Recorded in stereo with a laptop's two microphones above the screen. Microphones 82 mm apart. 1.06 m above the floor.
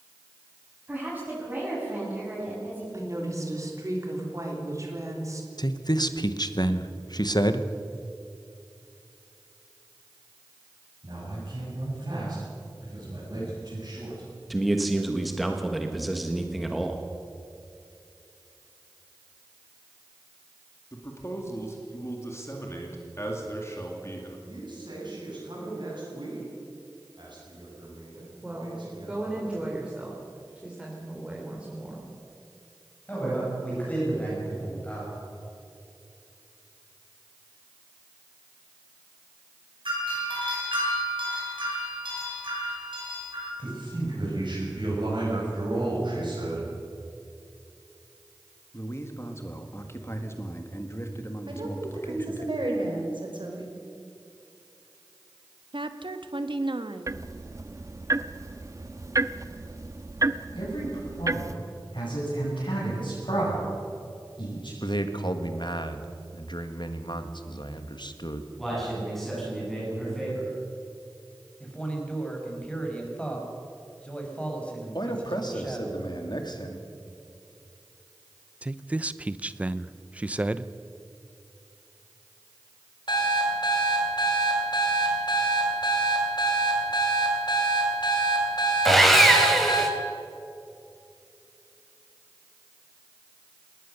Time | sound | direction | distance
0.9 | a woman speaking | 20° right (ahead or behind) | 7 m
2.9 | a woman speaking | 40° right (ahead or behind) | 3.5 m
5.6 | a man speaking | 55° left (ahead or behind) | 1.1 m
11.0 | a man speaking | 60° right (ahead or behind) | 9.5 m
14.5 | a man speaking | centre (ahead or behind) | 1.2 m
20.9 | a man speaking | 30° left (ahead or behind) | 2 m
24.5 | a man speaking | 65° right (ahead or behind) | 8 m
28.4 | a woman speaking | 10° right (ahead or behind) | 4 m
33.1 | a man speaking | 20° left (ahead or behind) | 7.5 m
39.9 | a doorbell | 75° right (ahead or behind) | 7 m
43.6 | a man speaking | 70° right (ahead or behind) | 7 m
48.7 | a man speaking | 30° left (ahead or behind) | 1.6 m
51.5 | a woman speaking | 70° right (ahead or behind) | 5 m
55.7 | a woman speaking | 75° right (ahead or behind) | 1.5 m
57.1 | ticking | 40° right (ahead or behind) | 0.6 m
60.5 | a man speaking | 75° left (ahead or behind) | 7.5 m
64.8 | a man speaking | 60° left (ahead or behind) | 1.7 m
68.6 | a man speaking | 5° left (ahead or behind) | 8.5 m
71.6 | a man speaking | 15° left (ahead or behind) | 5.5 m
75.0 | a man speaking | 60° left (ahead or behind) | 3 m
78.6 | a man speaking | 15° right (ahead or behind) | 0.5 m
83.1 | an alarm clock | 60° left (ahead or behind) | 3.5 m
88.8 | sawing | 5° left (ahead or behind) | 3 m